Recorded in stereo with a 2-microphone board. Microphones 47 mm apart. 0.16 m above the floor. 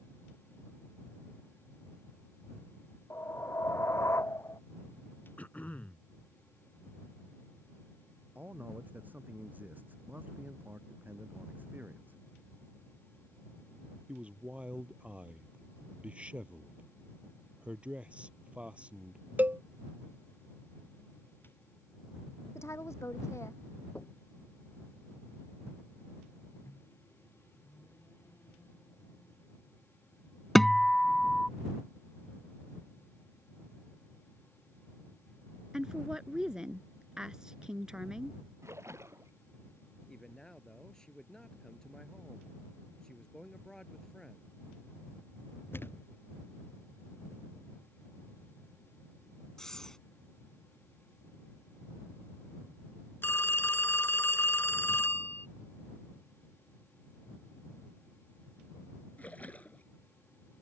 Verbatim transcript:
All knowledge that something exists must be in part dependent on experience. She was wild-eyed, dishevelled, her dress fastened. The title was Baudelaire. And for what reason? Asked King Charming. Even now, though, she would not come to my home. She was going abroad with friends.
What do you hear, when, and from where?
3.1 s a whoosh: 70° left (ahead or behind)
5.4 s throat clearing: 35° left (ahead or behind)
8.3 s a man speaking: 40° right (ahead or behind)
14.1 s a man speaking: 25° right (ahead or behind)
19.4 s a cowbell: 40° right (ahead or behind)
22.6 s a woman speaking: 80° left
23.9 s knocking: 25° left (ahead or behind)
26.6 s a microwave: 70° left (ahead or behind)
30.6 s a guitar: 5° left (ahead or behind)
35.7 s a woman speaking: 15° right (ahead or behind)
38.6 s a splash: 85° right
40.1 s a man speaking: 15° left (ahead or behind)
45.7 s a thud: 50° left (ahead or behind)
49.6 s breathing: 10° left (ahead or behind)
53.2 s a phone ringing: 50° left (ahead or behind)
59.2 s a splash: 35° left (ahead or behind)